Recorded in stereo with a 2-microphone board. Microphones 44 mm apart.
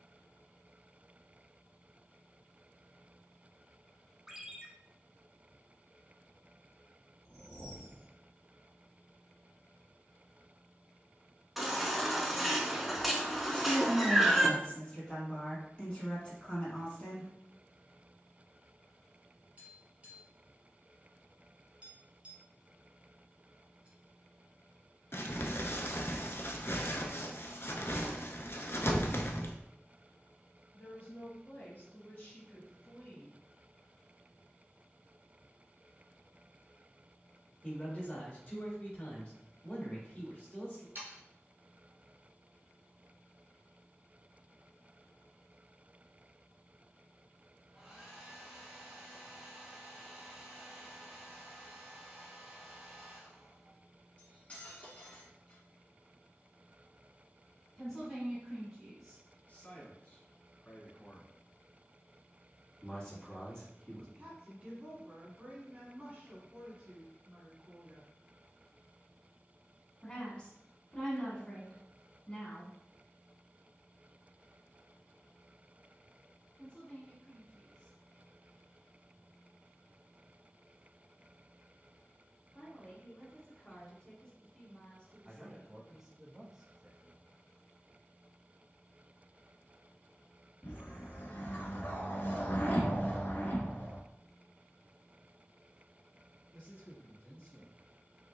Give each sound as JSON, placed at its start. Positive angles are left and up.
{"t": 4.3, "sound": "a ringtone", "side_deg": -10, "distance_m": 0.7}
{"t": 7.2, "sound": "a whoosh", "side_deg": 20, "distance_m": 1.5}
{"t": 11.6, "sound": "a baby crying", "side_deg": -5, "distance_m": 0.6}
{"t": 13.5, "sound": "a woman speaking", "side_deg": 30, "distance_m": 1.8}
{"t": 19.6, "sound": "tapping", "side_deg": -25, "distance_m": 1.3}
{"t": 25.1, "sound": "crumpling", "side_deg": 60, "distance_m": 0.5}
{"t": 30.7, "sound": "a woman speaking", "side_deg": 40, "distance_m": 1.9}
{"t": 37.6, "sound": "a man speaking", "side_deg": 25, "distance_m": 1.8}
{"t": 41.0, "sound": "sawing", "side_deg": -50, "distance_m": 1.3}
{"t": 47.7, "sound": "a hair dryer", "side_deg": -10, "distance_m": 1.4}
{"t": 54.2, "sound": "cutlery clinking", "side_deg": 30, "distance_m": 1.1}
{"t": 57.8, "sound": "a woman speaking", "side_deg": 5, "distance_m": 1.5}
{"t": 59.5, "sound": "a man speaking", "side_deg": 30, "distance_m": 1.2}
{"t": 62.8, "sound": "a man speaking", "side_deg": 20, "distance_m": 1.7}
{"t": 64.2, "sound": "a woman speaking", "side_deg": -25, "distance_m": 1.6}
{"t": 70.0, "sound": "a woman speaking", "side_deg": 20, "distance_m": 1.2}
{"t": 76.6, "sound": "a woman speaking", "side_deg": 20, "distance_m": 1.3}
{"t": 82.5, "sound": "a woman speaking", "side_deg": 25, "distance_m": 1.6}
{"t": 85.2, "sound": "a man speaking", "side_deg": -5, "distance_m": 1.0}
{"t": 90.6, "sound": "a whoosh", "side_deg": 50, "distance_m": 0.7}
{"t": 96.5, "sound": "a man speaking", "side_deg": 50, "distance_m": 1.8}